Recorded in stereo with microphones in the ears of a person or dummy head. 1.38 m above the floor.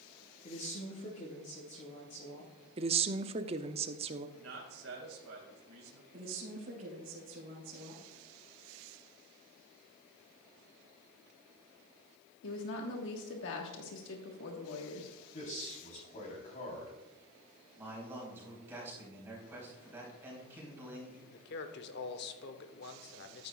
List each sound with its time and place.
0.4 s a woman speaking: 40° left (ahead or behind), 5 m
2.8 s a woman speaking: 30° right (ahead or behind), 0.6 m
4.4 s a man speaking: 75° right (ahead or behind), 2 m
6.1 s a woman speaking: 55° right (ahead or behind), 3 m
12.4 s a woman speaking: 70° left (ahead or behind), 1.4 m
15.3 s a man speaking: 45° left (ahead or behind), 4 m
17.8 s a man speaking: 15° right (ahead or behind), 4 m
21.3 s a man speaking: 60° left (ahead or behind), 1.1 m